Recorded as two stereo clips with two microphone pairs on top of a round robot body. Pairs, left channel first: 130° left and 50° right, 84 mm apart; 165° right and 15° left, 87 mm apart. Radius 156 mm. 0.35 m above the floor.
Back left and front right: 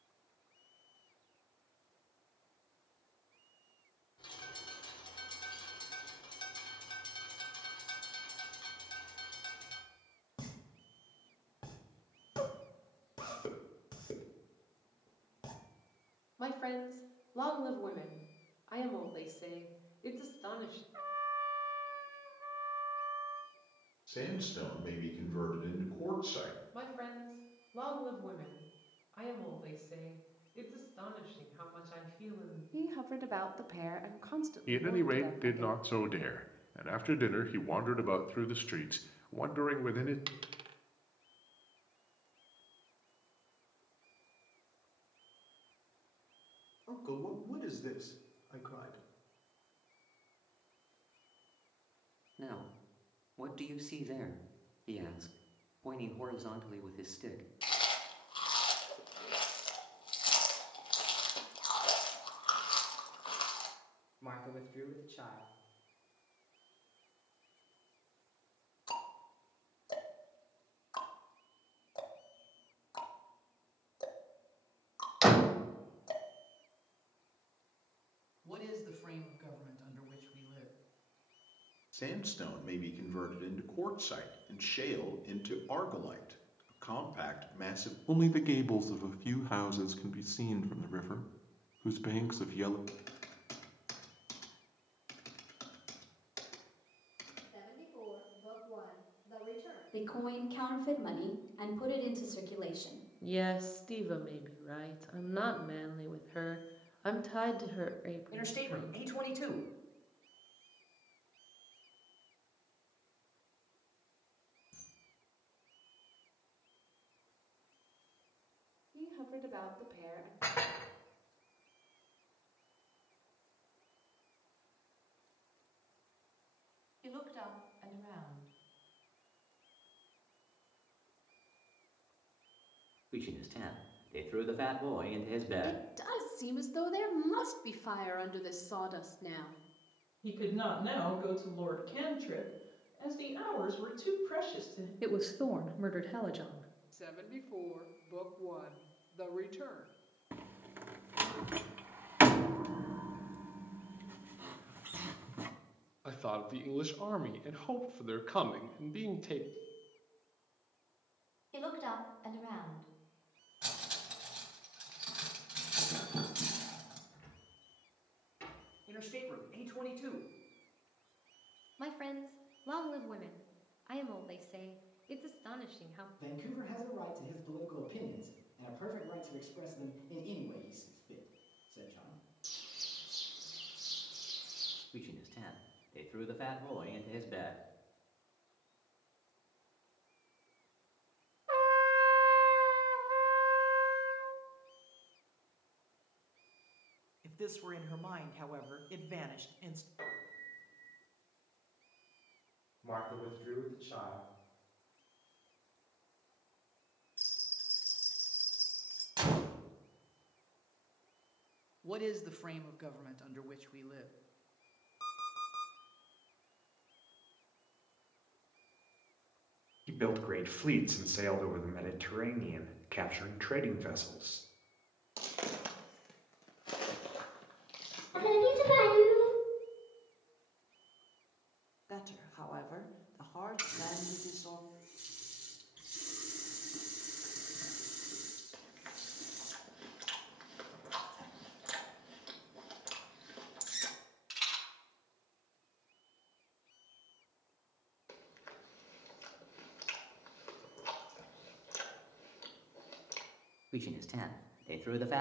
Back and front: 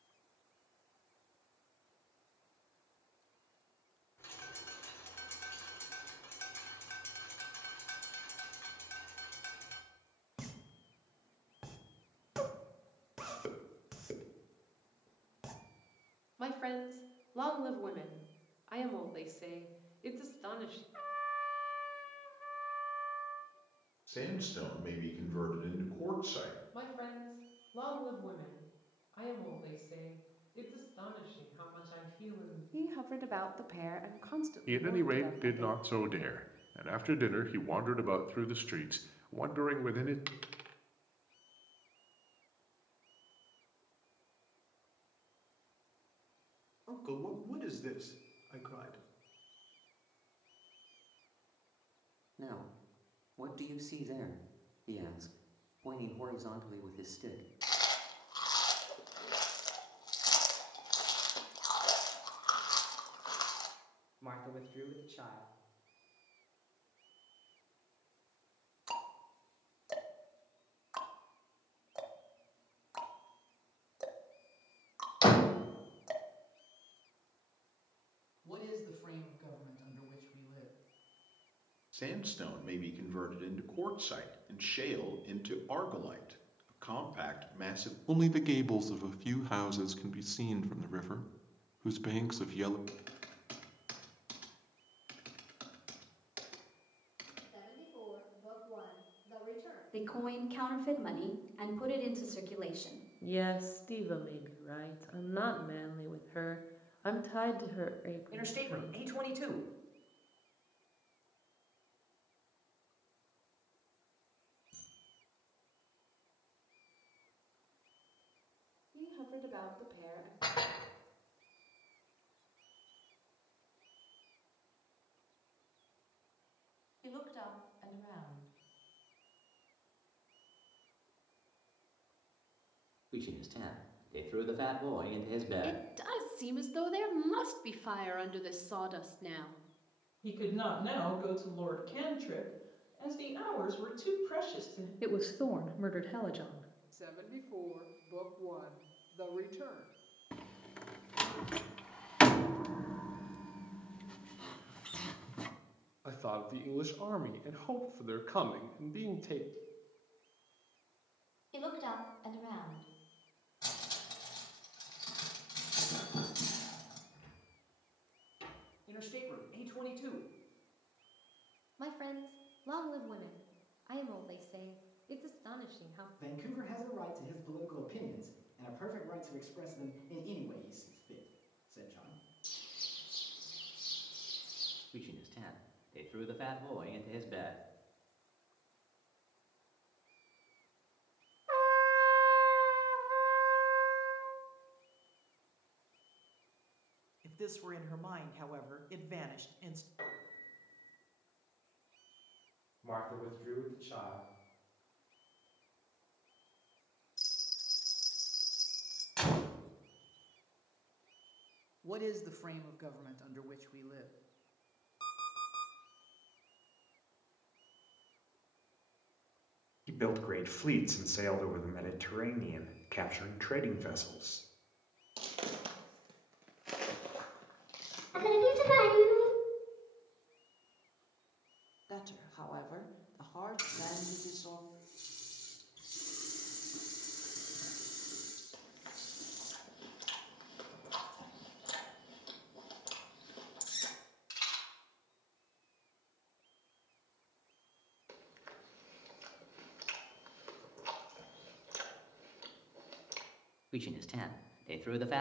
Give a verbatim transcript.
My friends, long live women! I am old, they say. It's astonishing. Sandstone may be converted into quartzite. My friends, long live women! I am old, they say. It's astonishing how much I feel in... He hovered about the pair and constantly... He at any rate did not so dare, and after dinner he wandered about through the streets, wondering within his... Uncle, what wood is this? I cried. Now, what do you see there? He asked, pointing horizontally with his stick. Martha withdrew with the child. What is the frame of government under which we live? Sandstone may be converted into quartzite and shale into argillite, a compact, massive... Only the gables of a few houses can be seen from the river, whose banks of yellow... seventy-four, Book one, The Return. They coined counterfeit money and put it into circulation. Yes, Steva may be right. I'm not manly with her. I'm tied to her apron. In her stateroom, A twenty-two. He hovered about the pair and... He looked up and around. Reaching his tent, they threw the fat boy into his bed. It does seem as though there must be fire under this sawdust now. He could not now go to Lord Cantrip, as the hours were too precious to him. It was Thorn murdered Hallijohn. seventy-four, Book one, The Return. I thought of the English army and hoped for their coming and being taken. He looked up and around. In her stateroom, A twenty-two. My friends, long live women. I am old, they say. It's astonishing how... Vancouver has a right to his political opinions, and a perfect right to express them in any way he sees fit, said John. Reaching his tent, they threw the fat boy into his bed. If this were in her mind, however, it vanished instantly. Martha withdrew with the child. What is the frame of government under which we live? He built great fleets and sailed over the Mediterranean, capturing trading vessels. Better, however, the hard sandy dissolved. Reaching his tent, they threw the fat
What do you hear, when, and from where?
4.2 s a bird: 135° left, 1.2 m
10.4 s a pop: 100° left, 1.3 m
16.4 s a woman speaking: 100° left, 1.9 m
20.9 s a trumpet: 95° right, 0.9 m
24.1 s a man speaking: 135° left, 2 m
26.7 s a woman speaking: 155° right, 2 m
32.7 s a woman speaking: 30° right, 1.0 m
34.7 s a man speaking: 75° left, 0.8 m
40.3 s a dropped coin: 60° right, 0.5 m
46.9 s a man speaking: 105° left, 2 m
52.4 s a man speaking: 15° left, 1.3 m
57.6 s chewing: 150° left, 0.6 m
64.2 s a man speaking: 90° left, 1.6 m
68.9 s ticking: 95° left, 1.0 m
75.2 s a door slam: 140° right, 1.5 m
78.4 s a man speaking: 140° right, 3 m
81.9 s a man speaking: 85° left, 1.2 m
88.1 s a man speaking: 110° left, 0.9 m
92.9 s typing on a keyboard: 85° left, 1.4 m
97.5 s a woman speaking: 145° left, 2.5 m
99.9 s a woman speaking: 125° left, 2 m
103.2 s a woman speaking: 155° right, 0.8 m
108.3 s a man speaking: 80° left, 1.7 m
114.7 s a camera shutter: 165° right, 2.5 m
118.9 s a woman speaking: 15° right, 1.5 m
120.4 s dishes clattering: 175° right, 1.1 m
127.0 s a woman speaking: 120° right, 2.5 m
133.1 s a man speaking: straight ahead, 1.3 m
135.6 s a woman speaking: 90° left, 1.1 m
140.2 s a woman speaking: 160° left, 3.5 m
145.0 s a woman speaking: 125° right, 1.0 m
146.9 s a woman speaking: 45° left, 1.2 m
150.3 s a door slam: 100° right, 0.8 m
156.1 s a man speaking: 10° left, 0.9 m
159.5 s a cowbell: 155° left, 2.5 m
161.5 s a woman speaking: 165° right, 2.5 m
163.6 s cutlery clinking: 130° right, 2.0 m
167.1 s a cupboard door: 170° right, 3 m
168.9 s a man speaking: 160° right, 2.5 m
171.8 s a woman speaking: 20° left, 1.0 m
176.2 s a man speaking: 140° left, 4 m
182.4 s a bird: 140° right, 2 m
184.9 s a man speaking: 85° left, 1.2 m
191.5 s a trumpet: 30° right, 0.7 m
197.2 s a man speaking: 25° right, 0.9 m
200.0 s a piano: 160° left, 2 m
202.8 s a man speaking: 140° left, 2.5 m
207.2 s a bell: 170° right, 0.9 m
209.2 s a gunshot: 85° right, 1.3 m
211.8 s a man speaking: 15° left, 0.9 m
215.0 s an alarm clock: 170° left, 1.7 m
219.9 s a man speaking: 115° right, 1.3 m
225.2 s footsteps: 5° left, 1.1 m; by 228.0 s 140° left, 1.5 m
228.1 s singing: 110° left, 1.2 m
231.9 s a woman speaking: straight behind, 1.2 m
233.6 s a running tap: 125° right, 2 m
238.5 s chewing: 130° right, 1.0 m
244.3 s a rattle: 140° right, 2.5 m
248.1 s chewing: 75° left, 1.4 m
253.7 s a man speaking: 70° right, 1.0 m